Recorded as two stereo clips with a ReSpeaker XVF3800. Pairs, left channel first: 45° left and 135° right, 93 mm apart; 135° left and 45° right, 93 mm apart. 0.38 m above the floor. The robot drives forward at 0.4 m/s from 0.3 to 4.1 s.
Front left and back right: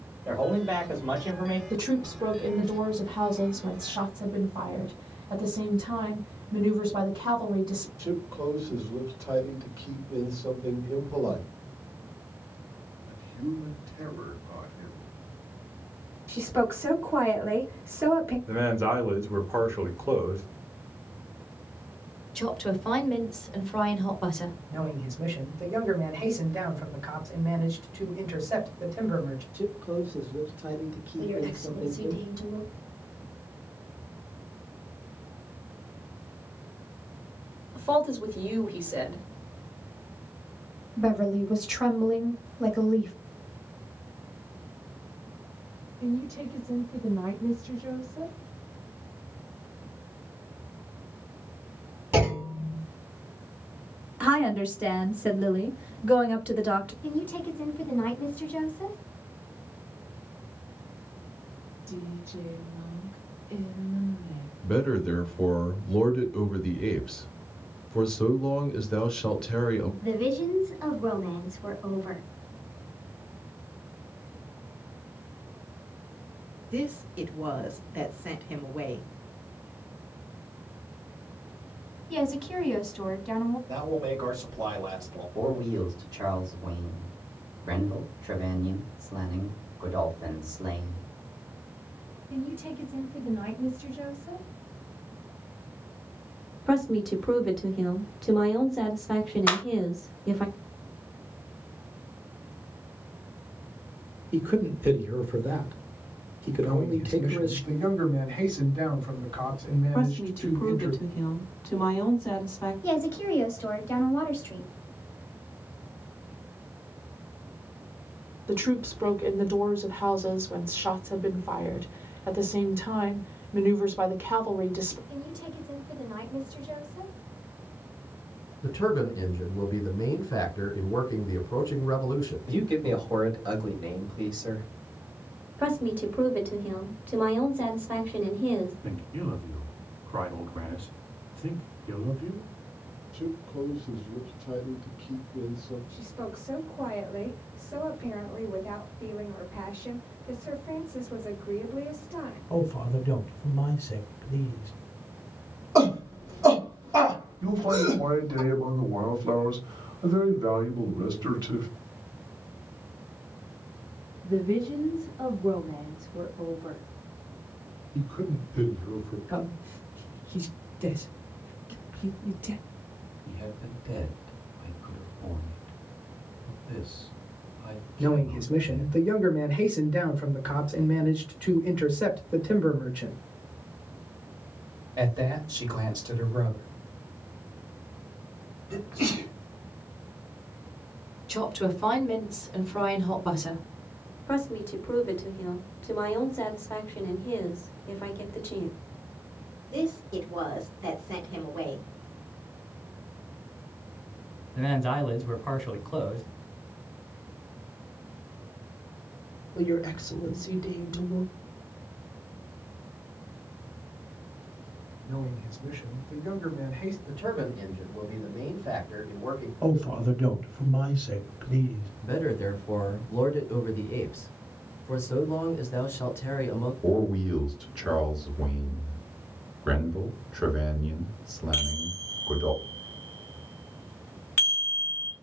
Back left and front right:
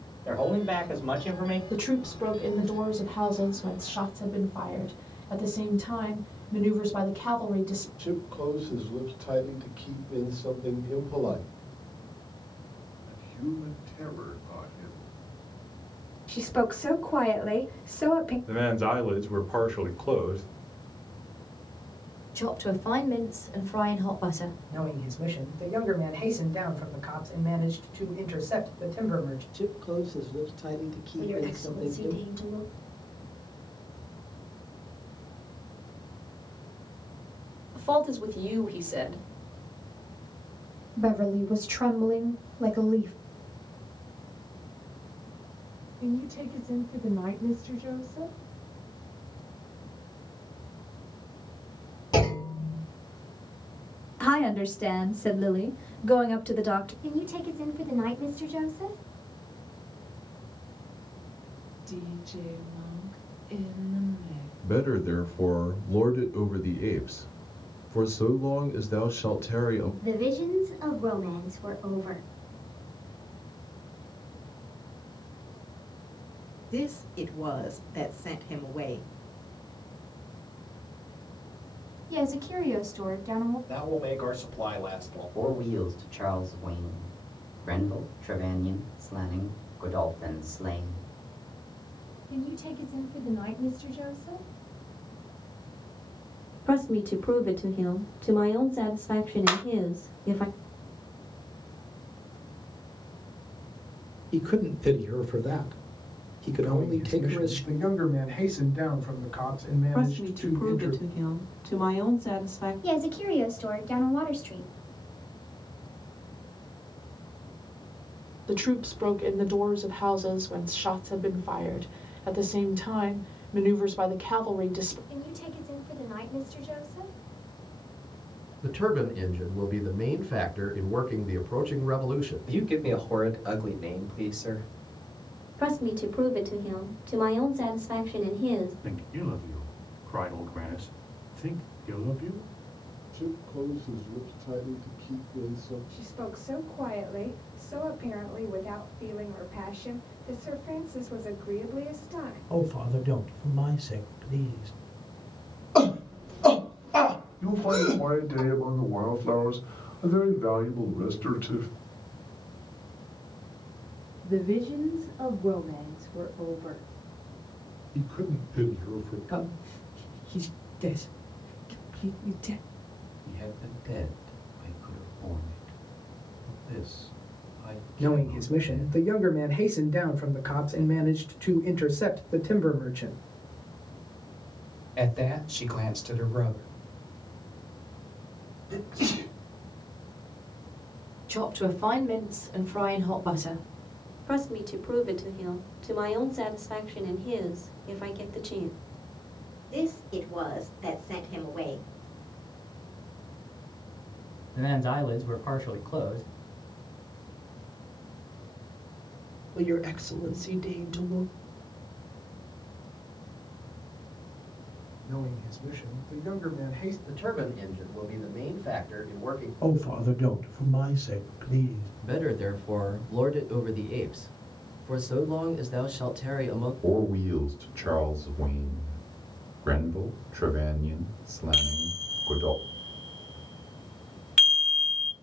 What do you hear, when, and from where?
0.2 s a man speaking: 90° right, 1.5 m; by 1.6 s 130° right, 1.6 m
1.7 s a woman speaking: 115° right, 1.1 m; by 7.9 s 155° right, 1.6 m
8.0 s a man speaking: 115° right, 1.6 m
13.1 s a man speaking: 170° right, 1.5 m
16.3 s a woman speaking: 165° right, 1.2 m
18.5 s a man speaking: 120° right, 0.8 m
22.4 s a woman speaking: 125° left, 0.9 m
24.7 s a man speaking: 100° right, 2 m
29.5 s a man speaking: 145° right, 0.9 m
31.2 s a woman speaking: 170° right, 1.5 m
37.8 s a woman speaking: 95° right, 1.1 m
41.0 s a woman speaking: 60° right, 0.8 m
46.0 s a woman speaking: 95° right, 1.2 m
52.1 s a clunk: 165° left, 2 m
54.2 s a woman speaking: 175° left, 1.0 m
57.0 s a woman speaking: 5° right, 0.9 m
61.9 s a woman speaking: 130° right, 0.9 m
64.6 s a man speaking: 120° left, 0.9 m
70.0 s a woman speaking: 85° right, 1.7 m
76.7 s a woman speaking: 170° left, 1.0 m
82.1 s a woman speaking: 45° right, 0.9 m
83.7 s a man speaking: 170° right, 1.9 m
85.3 s a man speaking: 150° right, 1.7 m
92.3 s a woman speaking: 160° left, 2.5 m
96.7 s a woman speaking: 135° left, 0.9 m
99.5 s a clap: straight ahead, 0.7 m
104.3 s a man speaking: 125° right, 0.9 m
106.6 s a man speaking: 150° right, 2.5 m
109.9 s a woman speaking: 90° left, 1.1 m
112.8 s a woman speaking: 85° left, 1.0 m
118.5 s a woman speaking: 100° right, 0.8 m
125.1 s a woman speaking: 135° right, 2.0 m
128.6 s a man speaking: 50° left, 1.2 m
132.5 s a man speaking: 125° right, 1.6 m
135.6 s a woman speaking: 95° right, 1.2 m
138.8 s a man speaking: 135° right, 2.5 m
143.1 s a man speaking: 60° right, 0.9 m
145.9 s a woman speaking: 95° right, 1.1 m
152.5 s a man speaking: 50° left, 1.1 m
155.8 s a shout: 155° right, 1.4 m
157.4 s a man speaking: 165° right, 1.6 m
164.2 s a woman speaking: 90° right, 1.3 m
167.9 s a man speaking: 135° right, 2.5 m
169.3 s a man speaking: straight behind, 1.2 m
173.2 s a man speaking: 150° right, 2.5 m
178.0 s a man speaking: 165° left, 1.3 m
185.0 s a man speaking: 140° right, 2 m
188.7 s a sneeze: 80° right, 1.7 m
191.3 s a woman speaking: 50° right, 1.4 m
194.3 s a woman speaking: 55° left, 0.9 m
199.7 s a woman speaking: 130° right, 1.7 m
204.6 s a man speaking: 135° left, 1.1 m
209.6 s a woman speaking: 50° left, 0.8 m
215.1 s a man speaking: 170° left, 2.5 m
217.1 s a man speaking: 135° right, 2.0 m
219.6 s a man speaking: 150° left, 1.4 m
222.0 s a man speaking: 25° left, 0.8 m
226.8 s a man speaking: 60° right, 1.5 m
231.5 s a chime: 40° left, 1.3 m